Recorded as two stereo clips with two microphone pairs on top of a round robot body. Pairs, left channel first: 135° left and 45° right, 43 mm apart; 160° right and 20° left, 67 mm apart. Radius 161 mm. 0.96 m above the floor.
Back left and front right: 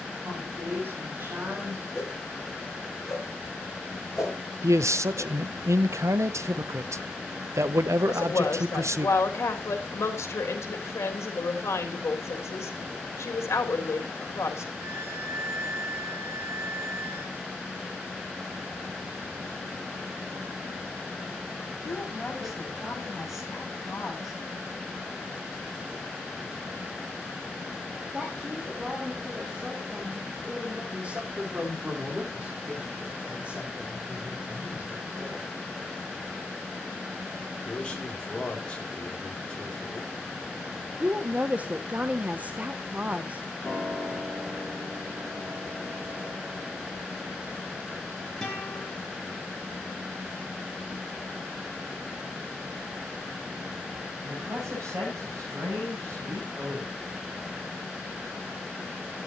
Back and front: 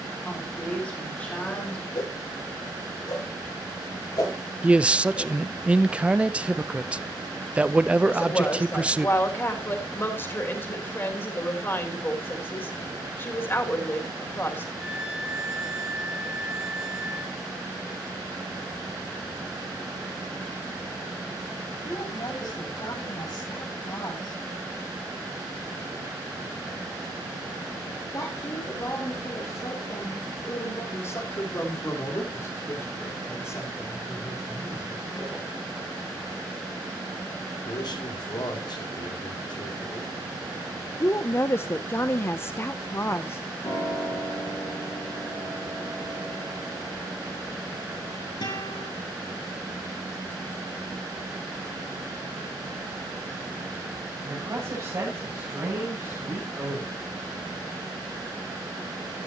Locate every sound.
0.2 s a woman speaking: 90° right, 4.5 m
1.9 s a whoosh: 135° right, 8.5 m
4.6 s a man speaking: 55° right, 0.7 m
8.1 s a woman speaking: 140° left, 3.5 m
14.8 s a violin: 60° right, 2.5 m
21.8 s a woman speaking: 135° right, 9 m
28.1 s a woman speaking: 115° right, 3 m
30.9 s a man speaking: 110° right, 4 m
37.7 s a man speaking: 160° right, 3 m
41.0 s a woman speaking: 110° right, 0.7 m
43.6 s a piano: 130° right, 9.5 m
48.4 s a guitar: 145° right, 2.5 m
54.2 s a man speaking: 25° right, 8 m